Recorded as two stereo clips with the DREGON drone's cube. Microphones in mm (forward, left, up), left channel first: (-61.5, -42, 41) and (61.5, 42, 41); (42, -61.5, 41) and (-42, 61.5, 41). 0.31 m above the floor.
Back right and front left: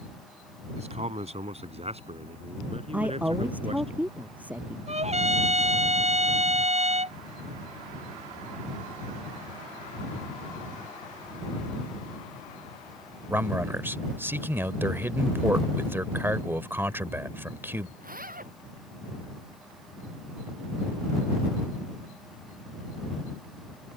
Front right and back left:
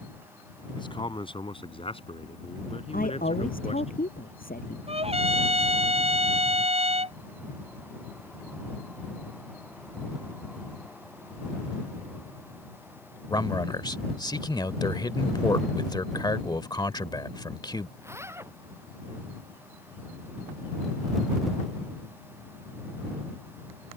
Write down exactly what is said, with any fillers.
This comment is almost exasperating, but he would answer her question. I always tell people, said he. Rum runners, seeking out their hidden port with their cargo of contraband from Cuba.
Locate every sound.
0.8 s a man speaking: straight ahead; by 3.9 s 10° right
2.9 s a woman speaking: 45° right
4.9 s a trumpet: 75° left
13.3 s a man speaking: 25° right
18.0 s a zipper: 50° left